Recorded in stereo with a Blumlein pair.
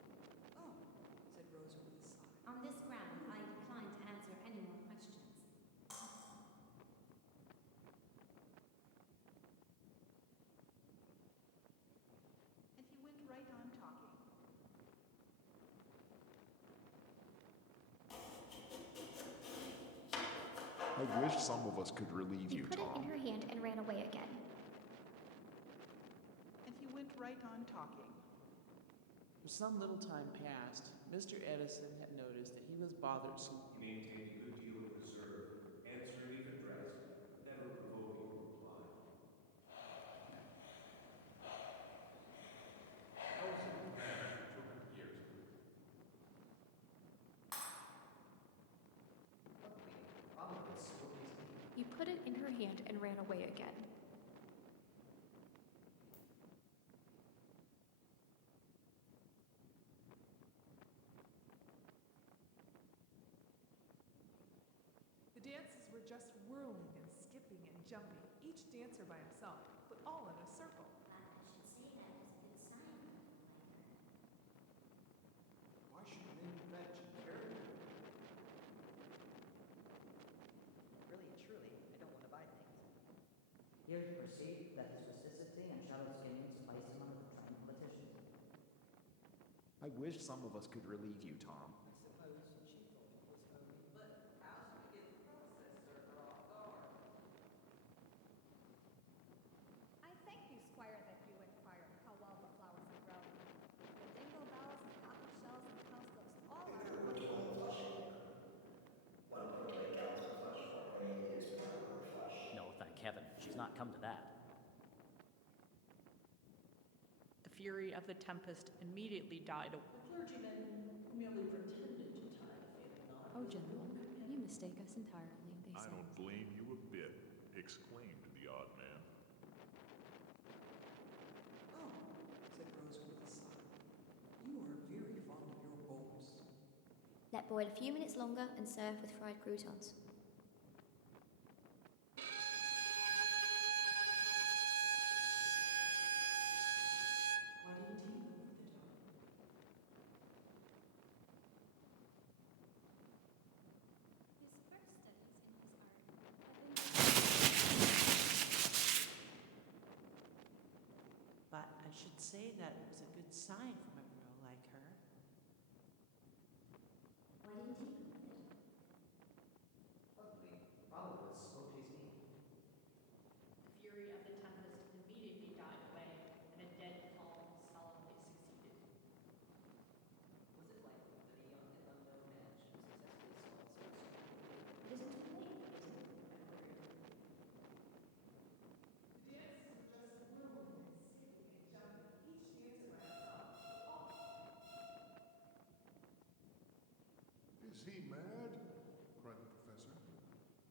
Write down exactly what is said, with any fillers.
Oh, said Rosa with a sigh. On this ground, I decline to answer any more questions. And he went right on talking. I wish some of us could relieve you, Tom. He put it in her hand and ran away again. And he went right on talking. For some little time past, Mister Edison had noticed that he was bothersome. He maintained a good deal of reserve, answering if addressed, never provoking a reply. How was it a man who took him years? You put it in her hand and ran away again. The dances were just whirling and skipping and jumping, each dancer by himself, but all in a circle. I should say that was a good sign. Why should men fetch and carry? Really and truly, I don't want to buy things. Here you perceive that this was assisting and Charlotte's giving spicy among the competitions. I wish some of us could relieve you, Tom. I suppose she thought it was only. But how should we get the processor off guard? I thank you, Squire, that you inquired how well the flowers have grown. The dingle bells and coffee shells and cowslips all are. No, thank heaven. She's not come to that. The fury of the tempest immediately died away. The clergyman merely pretended to tie the fatal knot. Oh, General, you mistake us entirely, they I say. don't blame you a bit, exclaimed the odd man. Oh, said Rosa with a sigh. You are very fond of your bolts. Let boil a few minutes longer and serve with fried croutons. Why didn't he open the door? His first studies in his art have been... But I should say that it was a good sign from a girl like her. Why didn't he open it? Probably, probably spoke his name. The fury of the tempest immediately died away, and a dead calm solemnly succeeded. Was it likely that a young and unknown man should successfully solve such a problem? It isn't too late, is it? I wondered. The dances were just whirling and skipping and jumping, each dancer by itself. Is he mad? Cried the professor.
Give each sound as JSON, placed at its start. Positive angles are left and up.
{"t": 0.6, "sound": "a woman speaking", "azimuth_deg": -20, "distance_m": 2.0}
{"t": 2.5, "sound": "a woman speaking", "azimuth_deg": -20, "distance_m": 1.8}
{"t": 5.9, "sound": "cutlery clinking", "azimuth_deg": -5, "distance_m": 3.5}
{"t": 12.8, "sound": "a woman speaking", "azimuth_deg": 20, "distance_m": 2.0}
{"t": 18.1, "sound": "chopping", "azimuth_deg": 25, "distance_m": 2.5}
{"t": 21.0, "sound": "a man speaking", "azimuth_deg": 10, "distance_m": 0.7}
{"t": 22.5, "sound": "a woman speaking", "azimuth_deg": -30, "distance_m": 0.9}
{"t": 26.7, "sound": "a woman speaking", "azimuth_deg": 20, "distance_m": 0.9}
{"t": 29.4, "sound": "a woman speaking", "azimuth_deg": -60, "distance_m": 0.6}
{"t": 33.7, "sound": "a man speaking", "azimuth_deg": -60, "distance_m": 4.0}
{"t": 39.6, "sound": "breathing", "azimuth_deg": 65, "distance_m": 0.8}
{"t": 43.4, "sound": "a man speaking", "azimuth_deg": 15, "distance_m": 5.0}
{"t": 47.5, "sound": "breaking glass", "azimuth_deg": 0, "distance_m": 5.0}
{"t": 49.6, "sound": "a man speaking", "azimuth_deg": 35, "distance_m": 4.5}
{"t": 51.8, "sound": "a woman speaking", "azimuth_deg": 55, "distance_m": 0.5}
{"t": 56.1, "sound": "a ringtone", "azimuth_deg": 20, "distance_m": 4.5}
{"t": 65.3, "sound": "a woman speaking", "azimuth_deg": -15, "distance_m": 0.9}
{"t": 71.1, "sound": "a woman speaking", "azimuth_deg": -65, "distance_m": 2.5}
{"t": 75.9, "sound": "a man speaking", "azimuth_deg": -20, "distance_m": 3.0}
{"t": 81.1, "sound": "a man speaking", "azimuth_deg": 45, "distance_m": 1.2}
{"t": 83.9, "sound": "a man speaking", "azimuth_deg": 65, "distance_m": 0.9}
{"t": 89.8, "sound": "a man speaking", "azimuth_deg": 5, "distance_m": 0.6}
{"t": 91.8, "sound": "a man speaking", "azimuth_deg": 60, "distance_m": 1.6}
{"t": 93.9, "sound": "a woman speaking", "azimuth_deg": 20, "distance_m": 5.0}
{"t": 100.0, "sound": "a woman speaking", "azimuth_deg": -5, "distance_m": 1.0}
{"t": 106.7, "sound": "a toilet flushing", "azimuth_deg": -55, "distance_m": 4.0}
{"t": 112.5, "sound": "a man speaking", "azimuth_deg": 15, "distance_m": 0.7}
{"t": 117.4, "sound": "a woman speaking", "azimuth_deg": -15, "distance_m": 0.6}
{"t": 119.9, "sound": "a woman speaking", "azimuth_deg": 60, "distance_m": 3.5}
{"t": 123.3, "sound": "a woman speaking", "azimuth_deg": 0, "distance_m": 0.7}
{"t": 125.7, "sound": "a man speaking", "azimuth_deg": -45, "distance_m": 0.6}
{"t": 131.7, "sound": "a woman speaking", "azimuth_deg": -25, "distance_m": 2.5}
{"t": 137.3, "sound": "a woman speaking", "azimuth_deg": 35, "distance_m": 0.7}
{"t": 142.2, "sound": "a violin", "azimuth_deg": -60, "distance_m": 0.5}
{"t": 147.6, "sound": "a woman speaking", "azimuth_deg": -45, "distance_m": 5.0}
{"t": 154.4, "sound": "a woman speaking", "azimuth_deg": -65, "distance_m": 0.8}
{"t": 156.8, "sound": "crumpling", "azimuth_deg": -40, "distance_m": 0.5}
{"t": 161.5, "sound": "a woman speaking", "azimuth_deg": -40, "distance_m": 0.9}
{"t": 167.4, "sound": "a woman speaking", "azimuth_deg": 25, "distance_m": 3.0}
{"t": 170.2, "sound": "a man speaking", "azimuth_deg": 35, "distance_m": 4.0}
{"t": 173.6, "sound": "a woman speaking", "azimuth_deg": -10, "distance_m": 5.0}
{"t": 180.5, "sound": "a man speaking", "azimuth_deg": -25, "distance_m": 5.0}
{"t": 184.8, "sound": "a woman speaking", "azimuth_deg": -55, "distance_m": 2.0}
{"t": 189.2, "sound": "a woman speaking", "azimuth_deg": -60, "distance_m": 3.0}
{"t": 193.0, "sound": "an alarm clock", "azimuth_deg": -30, "distance_m": 5.0}
{"t": 197.6, "sound": "a man speaking", "azimuth_deg": -10, "distance_m": 1.8}